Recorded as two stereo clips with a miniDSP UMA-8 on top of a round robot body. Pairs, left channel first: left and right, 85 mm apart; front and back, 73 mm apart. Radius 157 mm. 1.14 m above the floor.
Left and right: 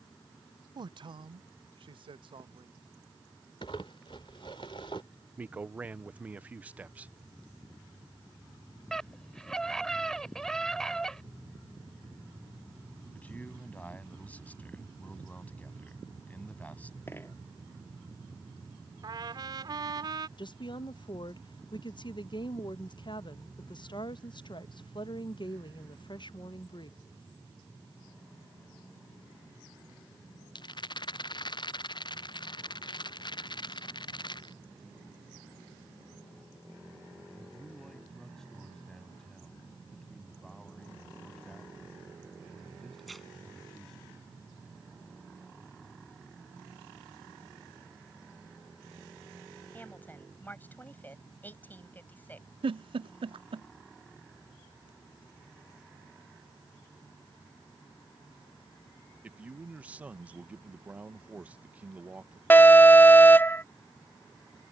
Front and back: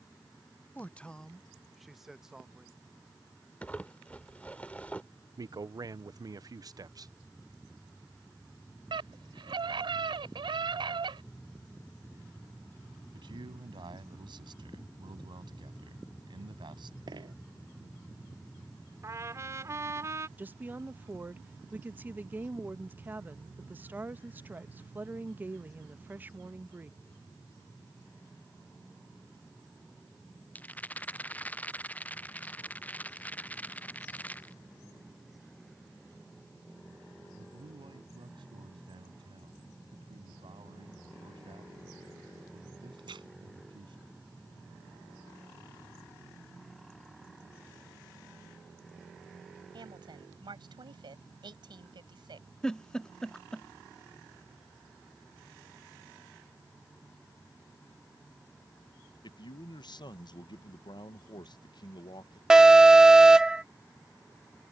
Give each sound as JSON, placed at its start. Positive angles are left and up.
{"t": 0.8, "sound": "a man speaking", "azimuth_deg": -65}
{"t": 3.6, "sound": "crumpling", "azimuth_deg": 75}
{"t": 5.4, "sound": "a man speaking", "azimuth_deg": -160}
{"t": 8.9, "sound": "a scream", "azimuth_deg": 175}
{"t": 13.1, "sound": "a man speaking", "azimuth_deg": 165}
{"t": 17.1, "sound": "a dropped coin", "azimuth_deg": 155}
{"t": 19.0, "sound": "a trumpet", "azimuth_deg": -130}
{"t": 20.4, "sound": "a woman speaking", "azimuth_deg": 115}
{"t": 30.6, "sound": "a rattle", "azimuth_deg": 65}
{"t": 37.3, "sound": "a man speaking", "azimuth_deg": 175}
{"t": 43.0, "sound": "tearing paper", "azimuth_deg": 180}
{"t": 49.7, "sound": "a woman speaking", "azimuth_deg": 160}
{"t": 52.6, "sound": "a giggle", "azimuth_deg": -80}
{"t": 59.2, "sound": "a man speaking", "azimuth_deg": -15}
{"t": 62.5, "sound": "an alarm", "azimuth_deg": 110}